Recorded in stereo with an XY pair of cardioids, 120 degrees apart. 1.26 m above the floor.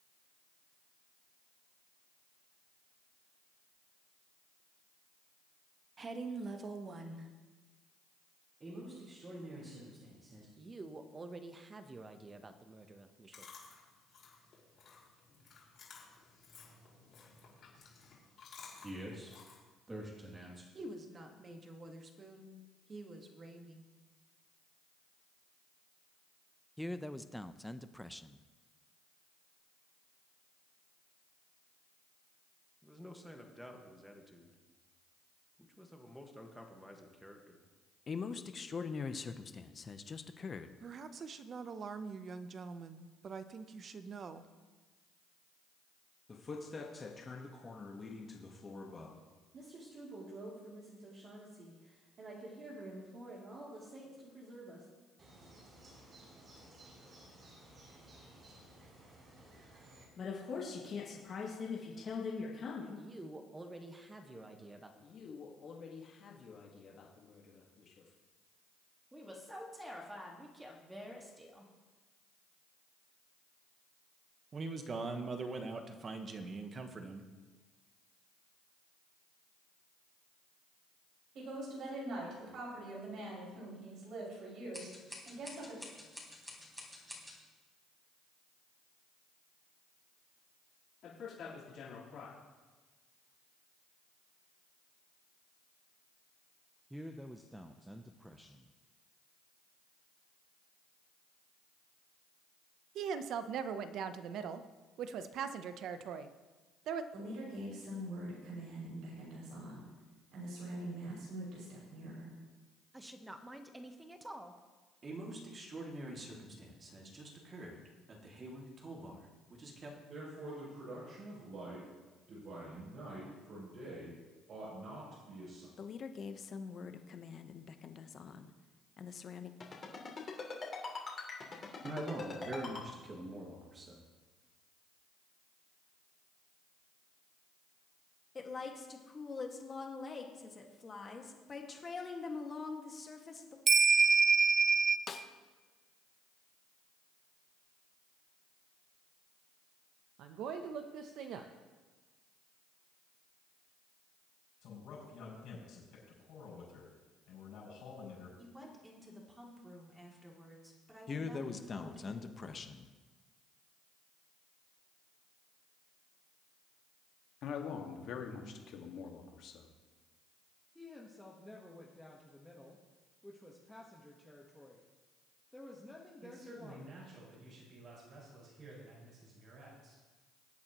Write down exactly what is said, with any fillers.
Heading level one. You already have your idea about the murder of Michel. Yes, Thurston answered. He was not Major Witherspoon. He was Raimi. Here there was doubt and depression. There was no sign of doubt in his attitude, which was of a most uncompromising character. A most extraordinary circumstance has just occurred. Perhaps I should not alarm you, young gentlemen, but I think you should know. The footsteps had turned the corner leading to the floor above. Mister Struble drove for Missus O'Shaughnessy, and I could hear her imploring all the saints to preserve us. But of course you can't surprise them if you tell them you're coming. You already have your idea about you already have your idea about the murder of Michel. We were so terrified we kept very still. When he was gone, Mother went out to find Jimmy and comfort him. He goes to bed at night, the property of the man with whom he's lived for years, and gets up at... At first that was the general cry. Here there was doubt and depression. He himself never went down to the middle, which was passenger territory. There was... The leader gave some word of command and beckoned us on, and the surrounding mass moved a step nearer. I should not mind anything at all. A most extraordinary circumstance has just occurred at the Haywick Toll Bar, which is kept... Therefore the production of light, dividing night from day, ought not to be assigned. The leader gave some word of command and beckoned us on, and the surrounding... And I want very much to kill a moral officer. It likes to cool its long legs as it flies by trailing them along the surface of the... I'm going to look this thing up. Some rough young imps had picked a quarrel with her, and were now hauling at her. He went into the pump room afterwards, but I... Here there was doubt and depression. And I longed very much to kill a Morlock or so. He himself never went down to the middle, which was passenger territory. There was nothing there. It's certainly natural that you should be less restless here than at Missus Murat's.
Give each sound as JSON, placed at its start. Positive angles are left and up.
{"t": 6.0, "sound": "a woman speaking", "azimuth_deg": -30, "distance_m": 1.4}
{"t": 8.6, "sound": "a man speaking", "azimuth_deg": -30, "distance_m": 4.5}
{"t": 10.6, "sound": "a woman speaking", "azimuth_deg": -25, "distance_m": 1.0}
{"t": 13.3, "sound": "chewing", "azimuth_deg": 50, "distance_m": 4.5}
{"t": 18.8, "sound": "a man speaking", "azimuth_deg": -15, "distance_m": 2.5}
{"t": 20.8, "sound": "a woman speaking", "azimuth_deg": -30, "distance_m": 1.7}
{"t": 26.8, "sound": "a man speaking", "azimuth_deg": 5, "distance_m": 0.6}
{"t": 32.8, "sound": "a man speaking", "azimuth_deg": 0, "distance_m": 1.6}
{"t": 38.1, "sound": "a man speaking", "azimuth_deg": 30, "distance_m": 0.8}
{"t": 40.8, "sound": "a woman speaking", "azimuth_deg": -40, "distance_m": 0.8}
{"t": 46.3, "sound": "a man speaking", "azimuth_deg": 25, "distance_m": 1.4}
{"t": 49.5, "sound": "a woman speaking", "azimuth_deg": -40, "distance_m": 3.0}
{"t": 55.2, "sound": "a bird", "azimuth_deg": -35, "distance_m": 6.0}
{"t": 60.2, "sound": "a woman speaking", "azimuth_deg": 40, "distance_m": 2.0}
{"t": 63.0, "sound": "a woman speaking", "azimuth_deg": -15, "distance_m": 1.4}
{"t": 65.0, "sound": "a woman speaking", "azimuth_deg": 45, "distance_m": 1.7}
{"t": 69.1, "sound": "a woman speaking", "azimuth_deg": -10, "distance_m": 2.0}
{"t": 74.5, "sound": "a man speaking", "azimuth_deg": -35, "distance_m": 1.3}
{"t": 81.3, "sound": "a woman speaking", "azimuth_deg": -60, "distance_m": 6.0}
{"t": 84.7, "sound": "scissors", "azimuth_deg": 0, "distance_m": 3.5}
{"t": 91.0, "sound": "a man speaking", "azimuth_deg": 55, "distance_m": 4.0}
{"t": 96.9, "sound": "a man speaking", "azimuth_deg": -5, "distance_m": 0.7}
{"t": 103.0, "sound": "a woman speaking", "azimuth_deg": -65, "distance_m": 0.8}
{"t": 107.1, "sound": "a woman speaking", "azimuth_deg": -70, "distance_m": 6.0}
{"t": 112.9, "sound": "a woman speaking", "azimuth_deg": -10, "distance_m": 1.1}
{"t": 115.0, "sound": "a man speaking", "azimuth_deg": -35, "distance_m": 2.5}
{"t": 120.1, "sound": "a man speaking", "azimuth_deg": -55, "distance_m": 7.0}
{"t": 125.8, "sound": "a woman speaking", "azimuth_deg": 45, "distance_m": 1.0}
{"t": 129.6, "sound": "a ringtone", "azimuth_deg": 35, "distance_m": 3.0}
{"t": 131.8, "sound": "a man speaking", "azimuth_deg": -35, "distance_m": 2.0}
{"t": 138.3, "sound": "a woman speaking", "azimuth_deg": 30, "distance_m": 1.9}
{"t": 143.7, "sound": "a bell", "azimuth_deg": -35, "distance_m": 0.5}
{"t": 145.1, "sound": "a snare drum", "azimuth_deg": 40, "distance_m": 0.8}
{"t": 150.2, "sound": "a woman speaking", "azimuth_deg": -70, "distance_m": 0.8}
{"t": 154.6, "sound": "a man speaking", "azimuth_deg": 70, "distance_m": 6.5}
{"t": 158.4, "sound": "a woman speaking", "azimuth_deg": -10, "distance_m": 3.0}
{"t": 161.1, "sound": "a man speaking", "azimuth_deg": 30, "distance_m": 1.1}
{"t": 167.4, "sound": "a man speaking", "azimuth_deg": 65, "distance_m": 1.8}
{"t": 170.8, "sound": "a woman speaking", "azimuth_deg": 5, "distance_m": 1.4}
{"t": 176.2, "sound": "a man speaking", "azimuth_deg": -45, "distance_m": 5.5}